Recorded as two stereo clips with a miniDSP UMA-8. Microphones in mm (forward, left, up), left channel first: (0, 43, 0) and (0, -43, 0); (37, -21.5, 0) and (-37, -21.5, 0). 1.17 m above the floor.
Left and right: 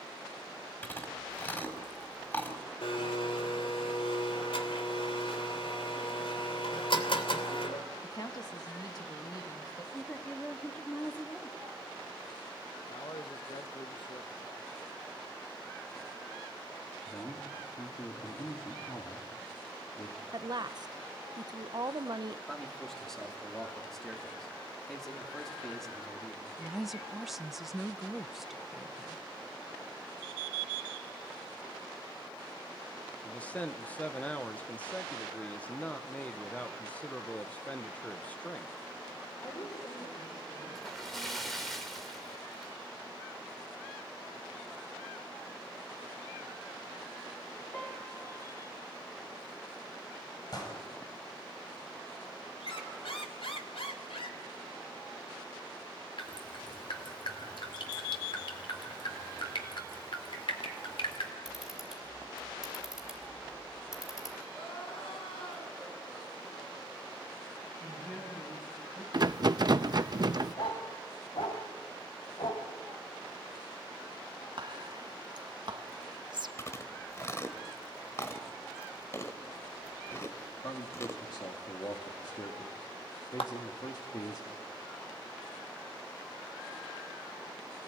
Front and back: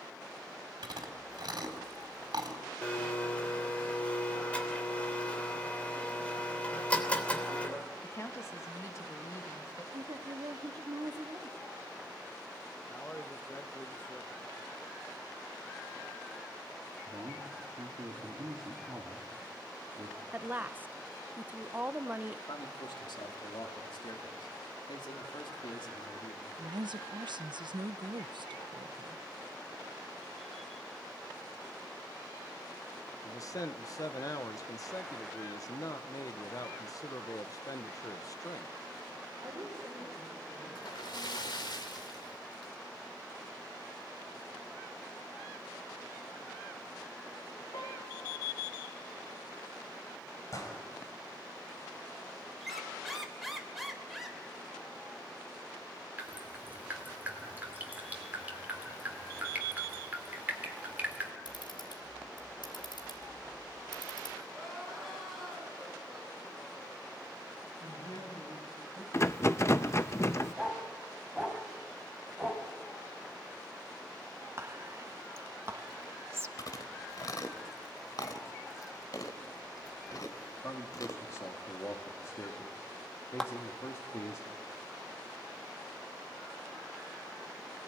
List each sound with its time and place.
0.8 s chewing: 155° left, 4 m
2.8 s a blender: 75° left, 3 m
8.0 s a woman speaking: 50° left, 2.0 m
9.9 s a woman speaking: 160° left, 2 m
12.9 s a man speaking: 65° left, 1.1 m
17.1 s a man speaking: 140° left, 3 m
20.3 s a woman speaking: 115° right, 0.9 m
22.5 s a man speaking: 5° left, 2.5 m
26.6 s a woman speaking: straight behind, 0.6 m
33.2 s a man speaking: 20° left, 0.9 m
39.4 s a woman speaking: 135° left, 5 m
40.8 s a splash: straight ahead, 3 m
47.7 s a piano: 15° left, 3.5 m
50.5 s a gunshot: 45° left, 5.5 m
52.6 s a squeak: 90° left, 3 m
56.2 s dripping: 115° left, 4 m
61.5 s a camera shutter: 5° right, 6 m
64.5 s crying: 85° left, 8.5 m
67.8 s a woman speaking: 15° left, 8.5 m
69.1 s a rattle: 50° right, 0.6 m
70.6 s a dog barking: 95° left, 3.5 m
74.6 s whispering: 125° right, 1.4 m
76.6 s chewing: 30° left, 2 m
80.6 s a man speaking: 50° left, 1.8 m
83.4 s a clap: 85° left, 1.8 m